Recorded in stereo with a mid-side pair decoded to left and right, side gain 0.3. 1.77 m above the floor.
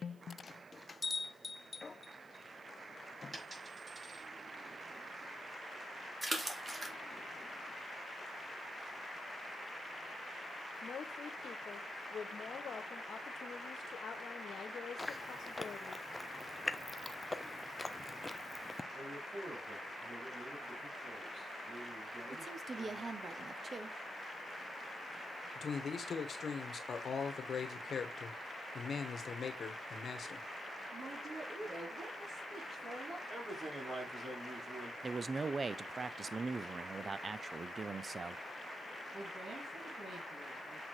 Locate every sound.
0.4 s a bell: 35° left, 0.5 m
3.3 s a dropped coin: 40° right, 5 m
6.2 s a splash: 30° right, 1.8 m
10.8 s a woman speaking: 70° left, 1.4 m
15.0 s chewing: 15° left, 0.8 m
18.9 s a man speaking: 60° right, 3.5 m
22.3 s a woman speaking: 50° right, 1.0 m
25.6 s a man speaking: 55° left, 1.7 m
30.9 s a woman speaking: 65° right, 3.5 m
33.3 s a man speaking: 45° right, 3.5 m
35.0 s a man speaking: 50° right, 0.5 m
39.1 s a woman speaking: 65° right, 3 m